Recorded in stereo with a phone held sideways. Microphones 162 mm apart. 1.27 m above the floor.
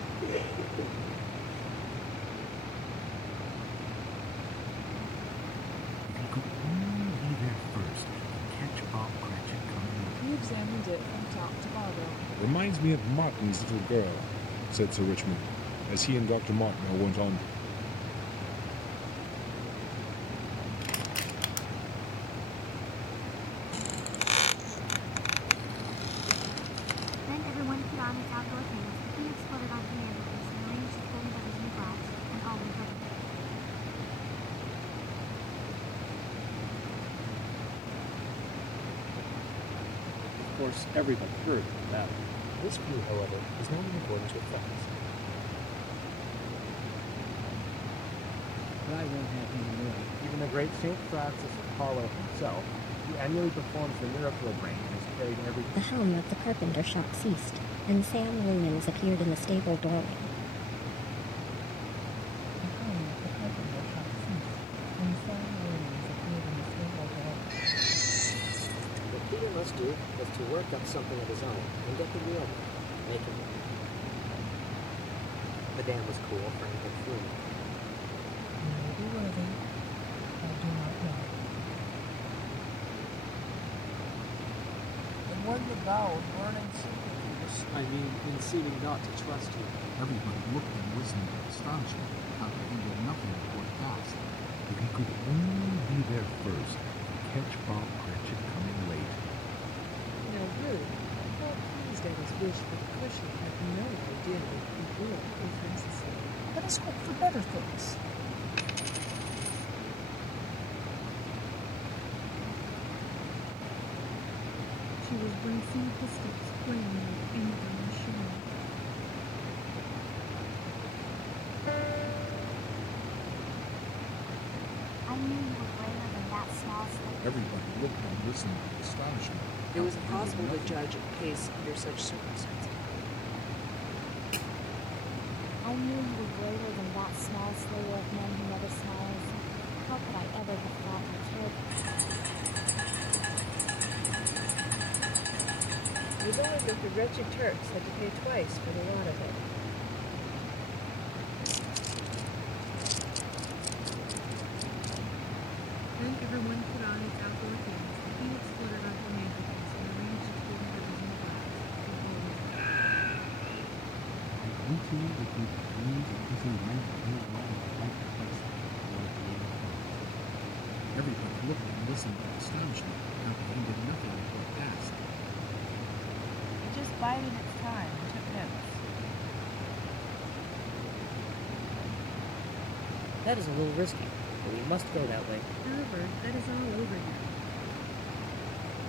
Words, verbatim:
you could only be there first and catch Bob Cratchit coming up. He examined it from top to bottom. Reminds me of Martin's little girl, said Sir Richmond, as he and Doctor Martineau went on. Then everyone put on its outdoor things, the king exploded onto the ambergris, and arranged its golden feathers in the glass, and all went over. Of course, everybody heard that. This view, however, is not in accordance with facts. But I won't have him annoyed. Even the great Saint Francis of Paula himself, who annually performs the miracle of rain, has carried every... The hum of the carpenter shop ceased, and Sam Williams appeared in the stable doorway. The hum of the carpenter shop ceased, and Sam Williams appeared in the stable doorway. What Peter must do was to work up something of his own and get the wheel making it. The dam was cool for him to get through. Maybe worthy. I do not know. And when the vow of burning sympathy was... I mean, in seeming not to trust you. Everybody looked and listened in astonishment, comprehending nothing of what passed. If he could only be there first and catch Bob Cratchit coming late. Now, Ruth, felt pleased at his wish that Cushy had no idea that he would, if necessary. Let us hope for better things. She was bracing pistols plainly in the machine. I knew you were braver than that small slip. Everybody looked and listened with astonishment. It was impossible to judge a case under such circumstances. I knew you were greater than that small slayer of men who never smiles. How could I ever have thought you cared? It was only that the wretched Turks had to pay twice for the lot of it. Then everyone put on its outdoor things. The king exploded onto the mantelpiece and arranged its golden feathers in the glass. We feel that we believe that this is right in the line of right place. Everybody looked and listened with astonishment, comprehended nothing of what passed. It just bided its time and took notes. That is a little risky, but we must go that way. However, that is all over now.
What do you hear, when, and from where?
0.1 s a cough: 45° left (ahead or behind)
6.1 s a man speaking: 10° right (ahead or behind)
10.2 s a woman speaking: 35° left (ahead or behind)
12.4 s a man speaking: 60° left (ahead or behind)
20.8 s crushing: 55° left (ahead or behind)
23.7 s a squeak: 40° left (ahead or behind)
27.3 s a woman speaking: 20° right (ahead or behind)
40.4 s a man speaking: 65° right (ahead or behind)
42.6 s a man speaking: 55° left (ahead or behind)
48.9 s a man speaking: 5° right (ahead or behind)
50.2 s a man speaking: 15° left (ahead or behind)
55.8 s a woman speaking: 50° left (ahead or behind)
62.6 s a woman speaking: 15° right (ahead or behind)
67.5 s a baby crying: 80° right
69.1 s a man speaking: 40° left (ahead or behind)
75.8 s a man speaking: 15° right (ahead or behind)
78.6 s a woman speaking: 30° right (ahead or behind)
85.3 s a woman speaking: 30° right (ahead or behind)
87.7 s a man speaking: 25° left (ahead or behind)
90.0 s a man speaking: 25° left (ahead or behind)
94.7 s a man speaking: 10° left (ahead or behind)
100.3 s a woman speaking: 65° left (ahead or behind)
106.5 s a woman speaking: 20° right (ahead or behind)
108.6 s a dropped coin: 75° right (ahead or behind)
115.0 s a woman speaking: 70° left (ahead or behind)
121.7 s a piano: 85° left
125.1 s a woman speaking: 5° right (ahead or behind)
127.2 s a man speaking: 80° left
129.7 s a woman speaking: centre (ahead or behind)
134.3 s a clap: 60° right (ahead or behind)
135.6 s a woman speaking: 40° left (ahead or behind)
141.7 s a bird: 10° right (ahead or behind)
146.2 s a woman speaking: 85° left
151.4 s chewing: 65° left (ahead or behind)
156.0 s a woman speaking: 80° left
162.4 s a scream: 70° right (ahead or behind)
164.3 s a man speaking: 5° left (ahead or behind)
170.9 s a man speaking: 65° left (ahead or behind)
176.6 s a woman speaking: 10° left (ahead or behind)
183.2 s a man speaking: 60° right (ahead or behind)
185.7 s a woman speaking: 75° right (ahead or behind)